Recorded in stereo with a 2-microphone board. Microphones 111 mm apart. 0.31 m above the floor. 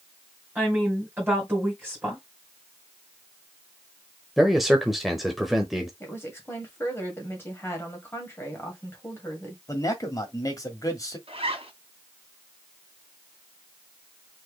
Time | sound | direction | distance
0.6 | a woman speaking | 10° right (ahead or behind) | 2.5 m
4.4 | a man speaking | centre (ahead or behind) | 0.9 m
6.0 | a woman speaking | 25° left (ahead or behind) | 2 m
9.7 | a man speaking | 35° left (ahead or behind) | 1.6 m
11.3 | a zipper | 60° right (ahead or behind) | 2.5 m